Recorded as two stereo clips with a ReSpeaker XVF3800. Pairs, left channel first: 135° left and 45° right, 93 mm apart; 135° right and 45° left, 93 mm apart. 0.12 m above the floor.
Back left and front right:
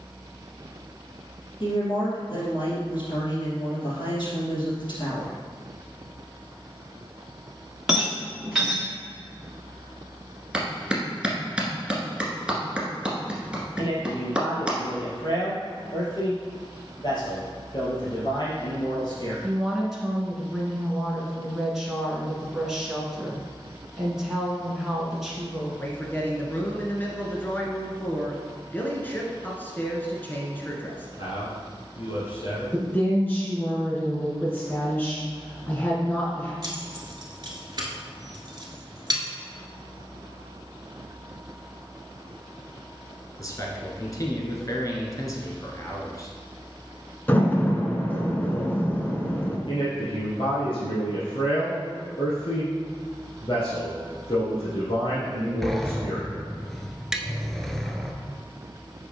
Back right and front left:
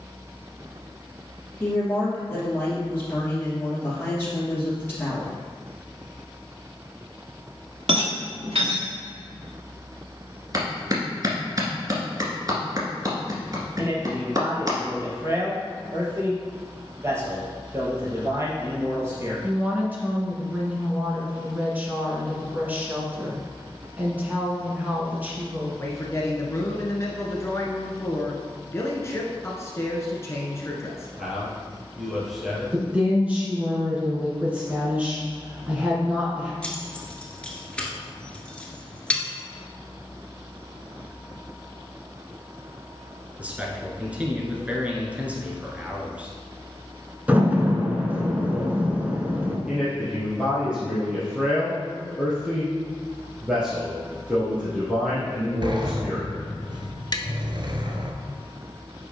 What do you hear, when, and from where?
1.6 s a woman speaking: 160° left, 2.5 m
7.9 s a rattle: 40° left, 2.5 m
10.5 s a clap: 30° left, 1.6 m
13.8 s a man speaking: 100° left, 3 m
19.4 s a woman speaking: 30° left, 1.5 m
25.8 s a man speaking: 170° right, 1.4 m
31.2 s a man speaking: 135° left, 2.5 m
32.7 s a woman speaking: 100° left, 1.8 m
36.6 s keys jangling: 60° right, 1.2 m
43.4 s a man speaking: 110° left, 1.4 m
47.3 s a door slam: 95° left, 0.9 m
49.7 s a man speaking: 125° left, 2.5 m
55.6 s a sliding door: 50° left, 0.8 m
57.1 s tapping: 125° right, 0.7 m